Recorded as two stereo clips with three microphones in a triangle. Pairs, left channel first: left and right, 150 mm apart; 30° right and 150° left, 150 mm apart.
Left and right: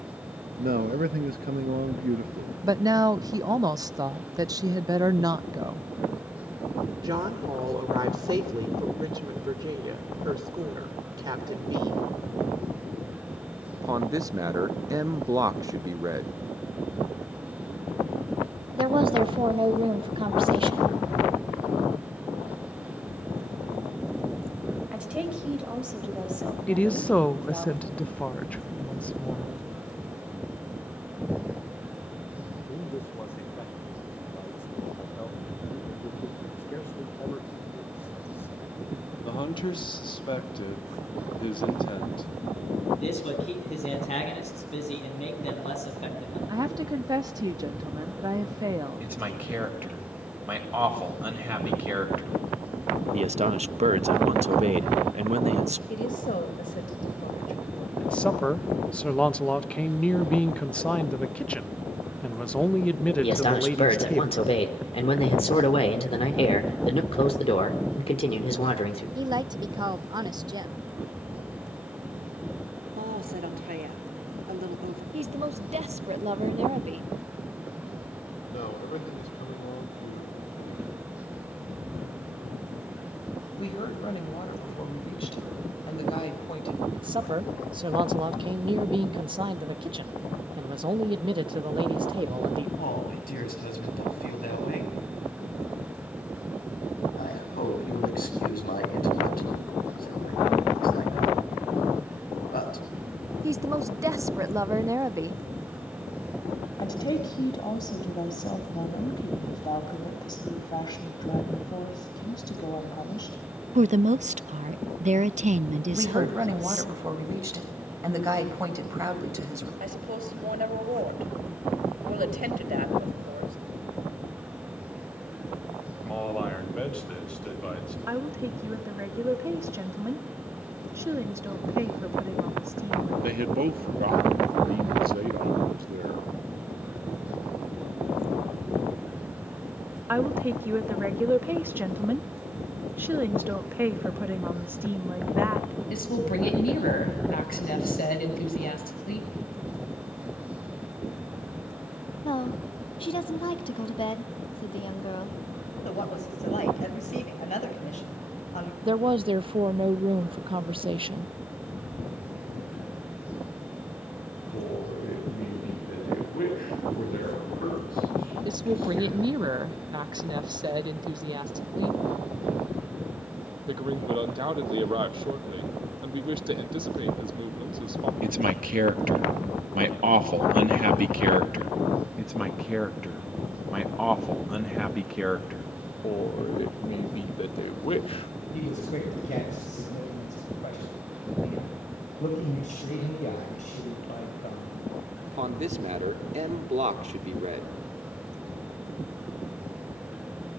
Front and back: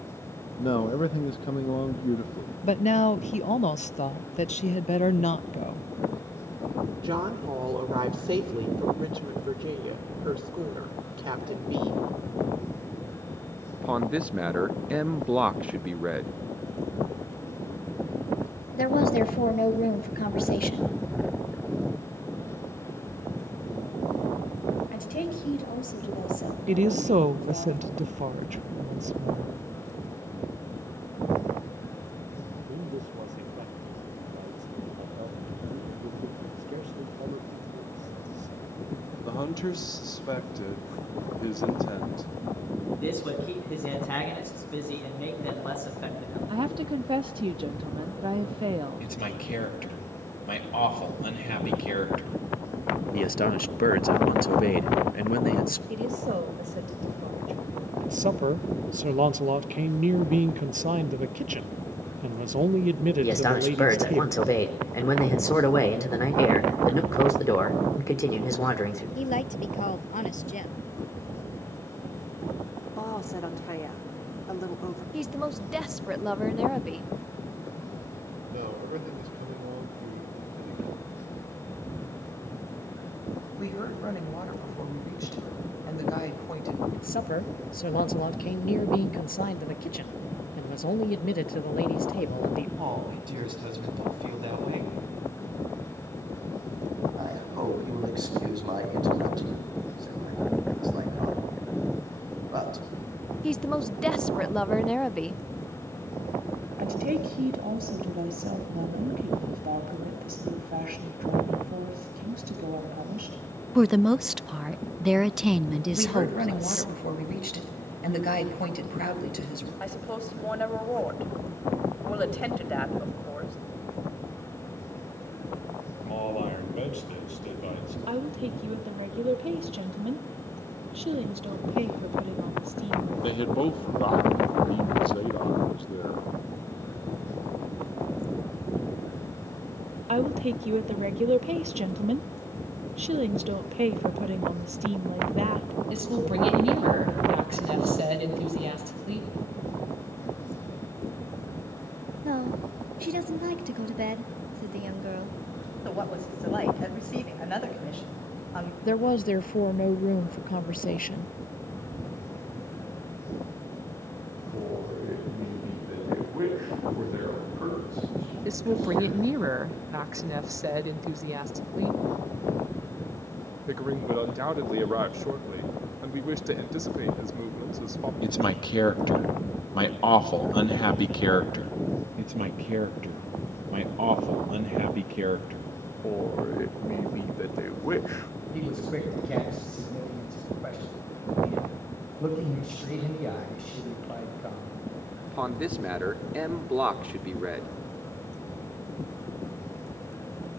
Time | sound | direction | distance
0.6 | a man speaking | 85° right | 0.8 m
2.6 | a woman speaking | 30° right | 0.6 m
7.0 | a woman speaking | 150° right | 2.5 m
13.7 | a man speaking | 135° right | 0.5 m
18.8 | a woman speaking | 35° right | 3 m
24.9 | a woman speaking | 5° right | 4 m
26.7 | a woman speaking | 170° left | 0.8 m
32.7 | a man speaking | 160° left | 1.0 m
39.2 | a man speaking | 35° left | 2.5 m
43.0 | a man speaking | 45° left | 9 m
46.5 | a woman speaking | 155° right | 1.3 m
49.0 | a man speaking | 10° right | 7 m
53.1 | a man speaking | 45° right | 0.8 m
55.9 | a woman speaking | 115° left | 5 m
58.0 | a man speaking | 170° left | 1.1 m
63.2 | a man speaking | 40° left | 4 m
69.2 | a woman speaking | 35° right | 0.6 m
72.9 | a woman speaking | 100° right | 2.5 m
75.1 | a woman speaking | 125° right | 1.2 m
78.5 | a man speaking | 125° left | 4.5 m
83.6 | a woman speaking | 40° left | 5.5 m
86.9 | a man speaking | 35° right | 1.6 m
92.8 | a man speaking | 95° left | 8.5 m
97.2 | a man speaking | 90° left | 8 m
103.4 | a woman speaking | 105° right | 0.5 m
106.8 | a woman speaking | 145° left | 3.5 m
113.8 | a woman speaking | 120° right | 0.7 m
115.9 | a woman speaking | 20° right | 6 m
119.8 | a woman speaking | 105° right | 4.5 m
126.0 | a man speaking | 5° left | 5 m
128.1 | a woman speaking | 160° right | 2 m
133.2 | a man speaking | 85° right | 1.4 m
140.1 | a woman speaking | 165° right | 1.2 m
145.9 | a woman speaking | 105° left | 7 m
152.2 | a woman speaking | 145° left | 1.8 m
155.8 | a woman speaking | 55° left | 6 m
158.8 | a woman speaking | 35° right | 0.6 m
164.5 | a man speaking | 80° left | 8.5 m
168.4 | a woman speaking | 145° right | 1.2 m
173.7 | a man speaking | 140° right | 1.7 m
178.2 | a man speaking | 90° right | 2 m
182.2 | a man speaking | straight behind | 1.1 m
186.0 | a man speaking | 40° left | 1.3 m
188.5 | a man speaking | 55° left | 6 m
195.2 | a man speaking | 130° right | 2.5 m